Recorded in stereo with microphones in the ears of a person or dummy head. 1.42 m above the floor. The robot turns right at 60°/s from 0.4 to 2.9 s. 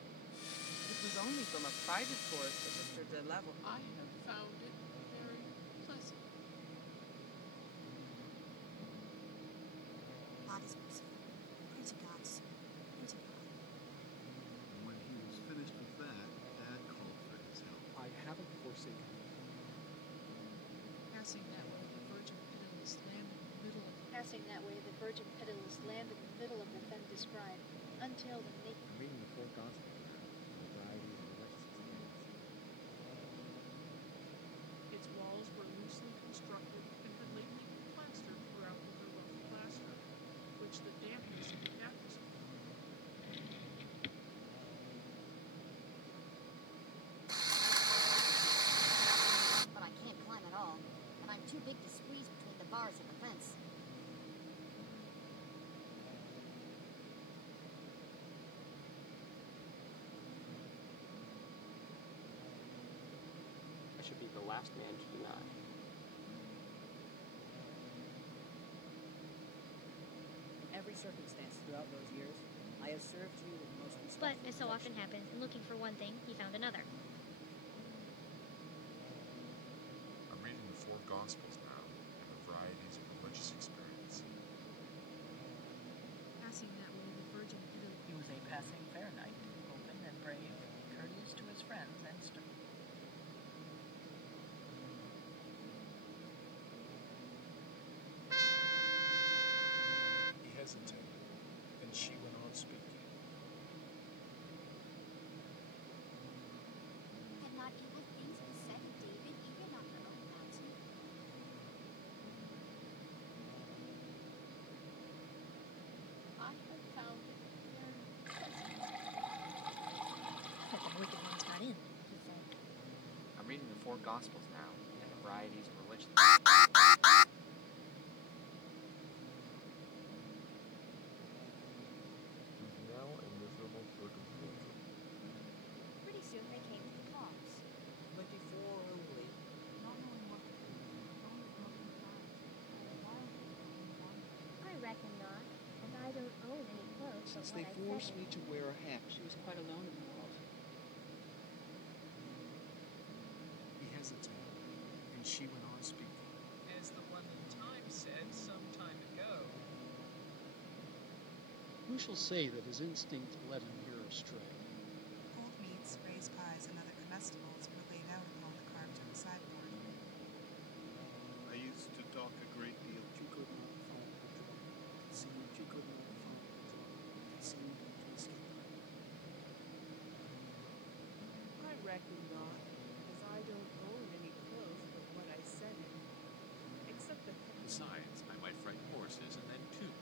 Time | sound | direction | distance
0.9 | a woman speaking | 105° left | ?
3.6 | a woman speaking | 75° left (ahead or behind) | ?
10.5 | a woman speaking | 80° right | ?
14.7 | a man speaking | 90° left | ?
17.9 | a man speaking | centre (ahead or behind) | ?
21.1 | a woman speaking | 70° left (ahead or behind) | ?
24.1 | a woman speaking | 5° left (ahead or behind) | ?
28.9 | a man speaking | 40° left (ahead or behind) | ?
34.9 | a woman speaking | 75° right (ahead or behind) | ?
41.2 | a drawer | 35° left (ahead or behind) | ?
47.3 | sawing | 20° right (ahead or behind) | ?
49.8 | a woman speaking | 25° right (ahead or behind) | ?
64.0 | a man speaking | 25° left (ahead or behind) | ?
70.6 | a man speaking | 10° right (ahead or behind) | ?
74.2 | a woman speaking | 40° left (ahead or behind) | ?
80.3 | a man speaking | 80° right | ?
86.4 | a woman speaking | 60° left (ahead or behind) | ?
88.1 | a man speaking | 5° right (ahead or behind) | ?
98.3 | a trumpet | 20° right (ahead or behind) | ?
100.4 | a man speaking | 45° left (ahead or behind) | ?
107.4 | a woman speaking | 80° left | ?
116.4 | a woman speaking | 30° right (ahead or behind) | ?
118.3 | a running tap | 5° right (ahead or behind) | ?
120.6 | a woman speaking | 55° left (ahead or behind) | ?
123.4 | a man speaking | 5° right (ahead or behind) | ?
126.2 | an alarm | 70° left (ahead or behind) | ?
132.6 | a man speaking | 20° left (ahead or behind) | ?
136.1 | a woman speaking | 55° left (ahead or behind) | ?
138.2 | a woman speaking | 60° left (ahead or behind) | ?
139.8 | a woman speaking | 65° right (ahead or behind) | ?
144.6 | a woman speaking | 5° right (ahead or behind) | ?
147.3 | a woman speaking | 35° left (ahead or behind) | ?
149.1 | a woman speaking | 15° left (ahead or behind) | ?
153.8 | a man speaking | 55° left (ahead or behind) | ?
156.7 | a woman speaking | 70° right (ahead or behind) | ?
161.9 | a man speaking | 25° right (ahead or behind) | ?
165.3 | a woman speaking | 85° right | ?
171.5 | a man speaking | 55° left (ahead or behind) | ?
173.2 | a man speaking | 55° right (ahead or behind) | ?
175.5 | a man speaking | 85° right | ?
181.6 | a woman speaking | 45° right (ahead or behind) | ?
187.6 | a man speaking | 65° left (ahead or behind) | ?